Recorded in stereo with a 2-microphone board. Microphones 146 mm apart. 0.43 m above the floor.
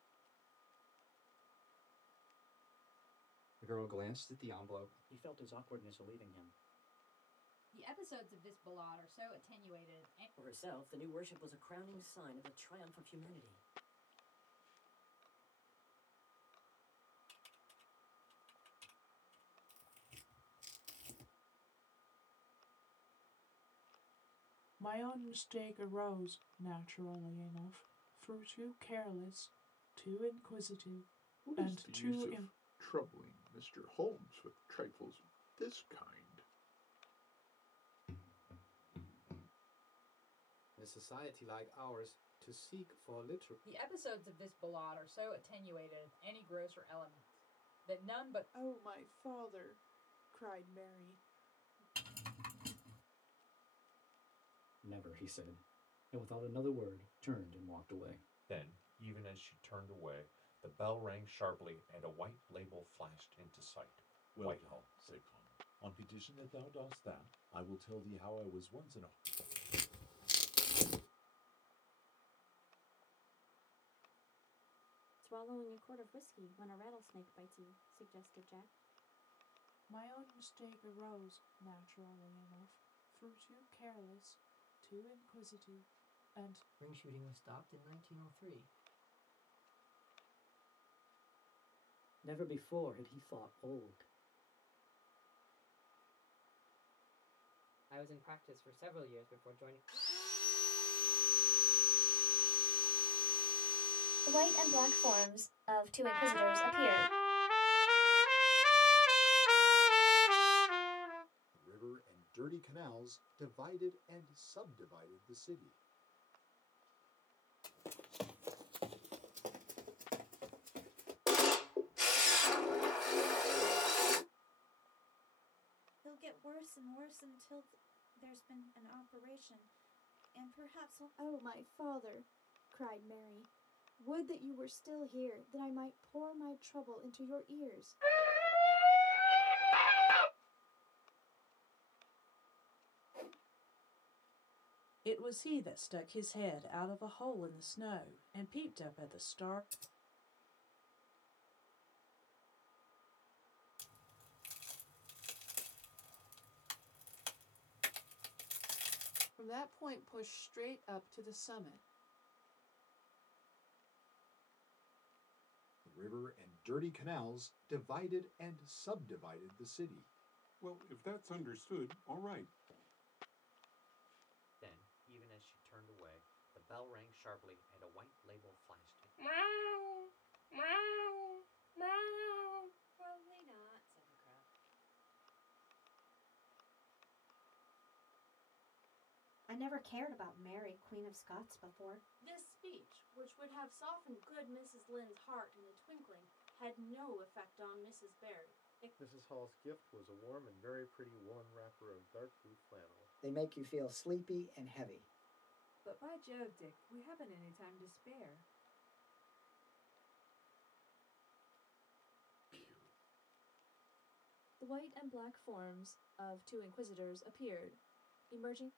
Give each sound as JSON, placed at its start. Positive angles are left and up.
{"t": 3.6, "sound": "a man speaking", "side_deg": -30, "distance_m": 1.2}
{"t": 5.1, "sound": "a man speaking", "side_deg": 35, "distance_m": 0.9}
{"t": 7.7, "sound": "a woman speaking", "side_deg": -35, "distance_m": 2.0}
{"t": 10.4, "sound": "a man speaking", "side_deg": 15, "distance_m": 1.5}
{"t": 17.3, "sound": "typing on a keyboard", "side_deg": -45, "distance_m": 1.9}
{"t": 19.7, "sound": "tearing paper", "side_deg": -55, "distance_m": 1.0}
{"t": 24.8, "sound": "a woman speaking", "side_deg": 10, "distance_m": 0.9}
{"t": 31.5, "sound": "a man speaking", "side_deg": 25, "distance_m": 0.8}
{"t": 38.1, "sound": "footsteps", "side_deg": 65, "distance_m": 1.0}
{"t": 40.8, "sound": "a man speaking", "side_deg": 30, "distance_m": 0.8}
{"t": 43.6, "sound": "a woman speaking", "side_deg": -35, "distance_m": 1.5}
{"t": 48.5, "sound": "a woman speaking", "side_deg": 0, "distance_m": 0.7}
{"t": 52.0, "sound": "a rattle", "side_deg": -85, "distance_m": 2.0}
{"t": 54.8, "sound": "a man speaking", "side_deg": -50, "distance_m": 1.5}
{"t": 58.5, "sound": "a man speaking", "side_deg": -45, "distance_m": 2.0}
{"t": 64.4, "sound": "a man speaking", "side_deg": 30, "distance_m": 0.9}
{"t": 69.2, "sound": "tearing paper", "side_deg": 30, "distance_m": 0.7}
{"t": 75.2, "sound": "a woman speaking", "side_deg": 15, "distance_m": 0.8}
{"t": 79.9, "sound": "a woman speaking", "side_deg": 20, "distance_m": 1.0}
{"t": 86.8, "sound": "a man speaking", "side_deg": -40, "distance_m": 1.8}
{"t": 92.2, "sound": "a man speaking", "side_deg": 25, "distance_m": 1.0}
{"t": 97.9, "sound": "a man speaking", "side_deg": -40, "distance_m": 1.1}
{"t": 99.9, "sound": "sawing", "side_deg": 25, "distance_m": 1.1}
{"t": 104.3, "sound": "a woman speaking", "side_deg": -65, "distance_m": 2.0}
{"t": 106.0, "sound": "a trumpet", "side_deg": -5, "distance_m": 0.6}
{"t": 111.5, "sound": "a man speaking", "side_deg": -30, "distance_m": 1.0}
{"t": 117.6, "sound": "running footsteps", "side_deg": 30, "distance_m": 0.6}
{"t": 121.3, "sound": "a camera shutter", "side_deg": -5, "distance_m": 1.4}
{"t": 126.0, "sound": "a woman speaking", "side_deg": -60, "distance_m": 1.5}
{"t": 131.2, "sound": "a woman speaking", "side_deg": -25, "distance_m": 0.9}
{"t": 138.0, "sound": "a scream", "side_deg": 15, "distance_m": 1.1}
{"t": 143.1, "sound": "a whoosh", "side_deg": -75, "distance_m": 0.9}
{"t": 145.1, "sound": "a woman speaking", "side_deg": 30, "distance_m": 0.8}
{"t": 149.7, "sound": "scissors", "side_deg": -75, "distance_m": 1.9}
{"t": 153.8, "sound": "a crack", "side_deg": -40, "distance_m": 2.0}
{"t": 159.4, "sound": "a woman speaking", "side_deg": 20, "distance_m": 0.8}
{"t": 165.8, "sound": "a man speaking", "side_deg": -5, "distance_m": 1.1}
{"t": 170.6, "sound": "a man speaking", "side_deg": 20, "distance_m": 1.1}
{"t": 174.6, "sound": "a man speaking", "side_deg": 0, "distance_m": 1.7}
{"t": 179.2, "sound": "a cat meowing", "side_deg": 75, "distance_m": 0.7}
{"t": 183.0, "sound": "a woman speaking", "side_deg": -55, "distance_m": 2.5}
{"t": 189.5, "sound": "a woman speaking", "side_deg": -30, "distance_m": 1.8}
{"t": 192.2, "sound": "a woman speaking", "side_deg": -35, "distance_m": 1.9}
{"t": 199.0, "sound": "a man speaking", "side_deg": 15, "distance_m": 0.7}
{"t": 203.2, "sound": "a man speaking", "side_deg": 5, "distance_m": 1.6}
{"t": 205.8, "sound": "a woman speaking", "side_deg": -15, "distance_m": 1.4}
{"t": 212.5, "sound": "whispering", "side_deg": -5, "distance_m": 1.3}
{"t": 214.6, "sound": "a woman speaking", "side_deg": 30, "distance_m": 1.1}